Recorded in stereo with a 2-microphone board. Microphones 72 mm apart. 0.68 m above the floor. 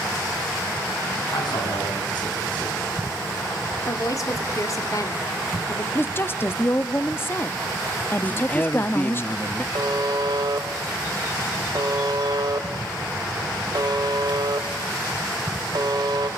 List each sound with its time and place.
1.3 s a man speaking: 70° left (ahead or behind), 6.5 m
3.9 s a woman speaking: 45° left (ahead or behind), 1.6 m
6.0 s a woman speaking: 30° left (ahead or behind), 0.7 m
8.2 s a man speaking: 20° left (ahead or behind), 0.5 m
9.7 s a buzzer: 65° right (ahead or behind), 1.3 m